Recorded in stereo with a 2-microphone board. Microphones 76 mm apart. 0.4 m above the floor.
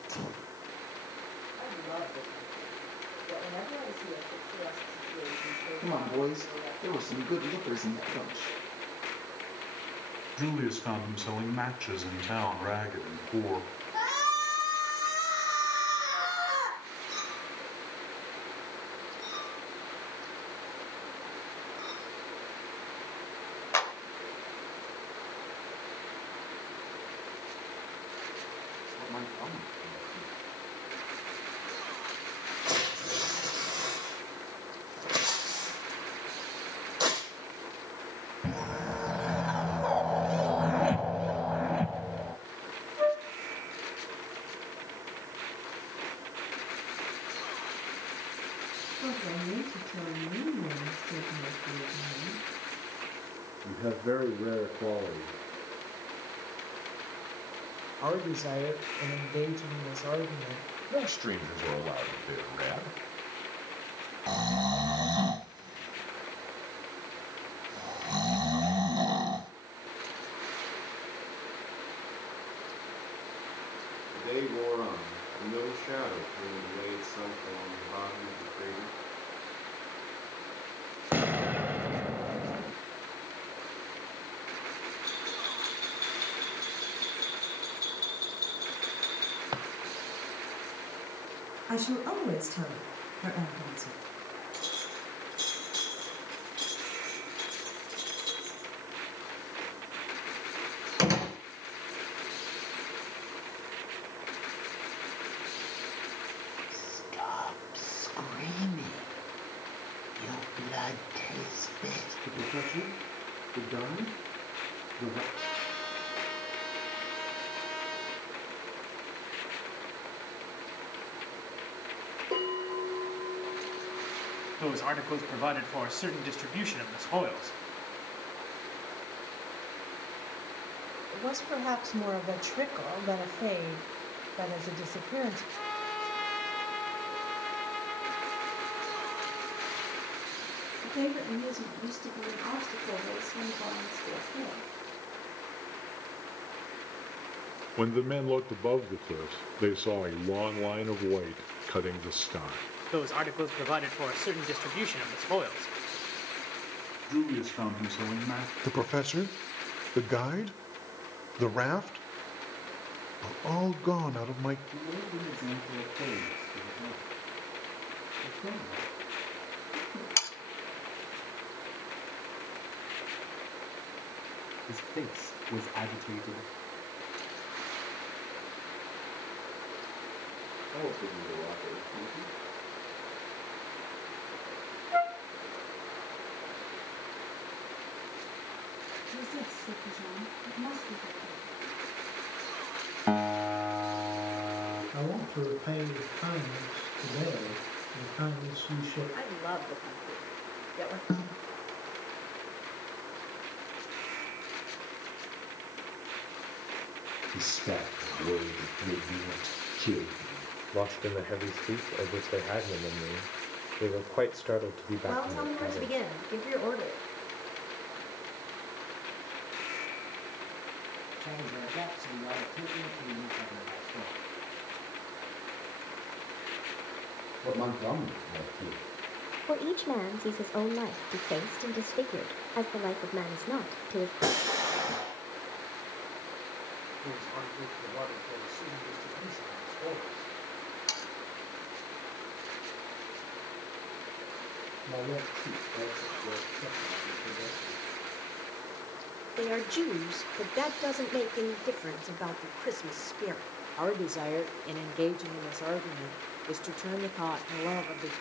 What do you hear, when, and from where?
0.1 s a gunshot: 45° left (ahead or behind), 2.5 m
1.6 s a woman speaking: 65° right (ahead or behind), 8.5 m
5.8 s a woman speaking: 80° right, 8.5 m
10.4 s a man speaking: 10° right (ahead or behind), 3 m
13.9 s a shout: 75° right (ahead or behind), 8 m
17.1 s a clink: 65° right (ahead or behind), 5.5 m
23.7 s a clap: 35° left (ahead or behind), 1.6 m
29.0 s a man speaking: 25° left (ahead or behind), 3 m
32.6 s tearing paper: 80° right, 5 m
38.4 s a whoosh: 10° right (ahead or behind), 1.4 m
43.0 s a flute: 55° right (ahead or behind), 5 m
49.0 s a woman speaking: 60° right (ahead or behind), 5 m
53.6 s a man speaking: 70° right (ahead or behind), 4 m
58.0 s a woman speaking: 45° right (ahead or behind), 1.7 m
60.9 s a man speaking: 65° right (ahead or behind), 1.7 m
64.3 s snoring: 85° right, 1.0 m
74.1 s a man speaking: 50° right (ahead or behind), 5 m
81.1 s an explosion: 25° right (ahead or behind), 0.6 m
85.0 s a bell: 55° right (ahead or behind), 6 m
89.5 s a drawer: 70° right (ahead or behind), 0.8 m
91.7 s a woman speaking: 35° right (ahead or behind), 4 m
94.5 s a clink: 85° right, 5.5 m
101.0 s a door slam: 55° right (ahead or behind), 3.5 m
106.7 s whispering: 20° left (ahead or behind), 0.8 m
112.2 s a man speaking: 35° right (ahead or behind), 3.5 m
115.3 s a trumpet: 10° left (ahead or behind), 2.5 m
122.3 s a bell: 85° right, 9 m
124.6 s a man speaking: 10° right (ahead or behind), 2.5 m
131.1 s a woman speaking: 55° right (ahead or behind), 2 m
135.5 s a trumpet: 5° left (ahead or behind), 2.5 m
140.8 s a woman speaking: 75° right (ahead or behind), 5 m
147.8 s a man speaking: 20° right (ahead or behind), 0.8 m
152.9 s a man speaking: 15° right (ahead or behind), 0.8 m
157.1 s a man speaking: 5° right (ahead or behind), 3 m
158.6 s a man speaking: 5° left (ahead or behind), 1.1 m
164.7 s a man speaking: 45° right (ahead or behind), 4 m
170.2 s sawing: 35° left (ahead or behind), 0.6 m
174.7 s a man speaking: 35° left (ahead or behind), 2.5 m
180.7 s a man speaking: 85° right, 9 m
184.9 s a flute: 25° right (ahead or behind), 0.5 m
189.1 s a woman speaking: 60° right (ahead or behind), 3.5 m
193.1 s a guitar: 25° right (ahead or behind), 1.8 m
194.9 s a man speaking: 60° right (ahead or behind), 5 m
199.2 s a woman speaking: 30° left (ahead or behind), 1.0 m
201.1 s a snare drum: 55° left (ahead or behind), 1.5 m
207.3 s a man speaking: 80° right, 6 m
210.7 s a man speaking: centre (ahead or behind), 1.2 m
215.1 s a woman speaking: 10° left (ahead or behind), 3.5 m
221.2 s a man speaking: 65° right (ahead or behind), 3.5 m
227.4 s a man speaking: 75° right (ahead or behind), 7.5 m
229.5 s a woman speaking: 25° left (ahead or behind), 1.1 m
234.2 s an explosion: 55° right (ahead or behind), 5.5 m
237.0 s a man speaking: 65° right (ahead or behind), 8.5 m
240.9 s sawing: 50° left (ahead or behind), 0.8 m
244.9 s a man speaking: 80° right, 8.5 m
249.4 s a woman speaking: centre (ahead or behind), 1.3 m
253.8 s a woman speaking: 10° right (ahead or behind), 1.0 m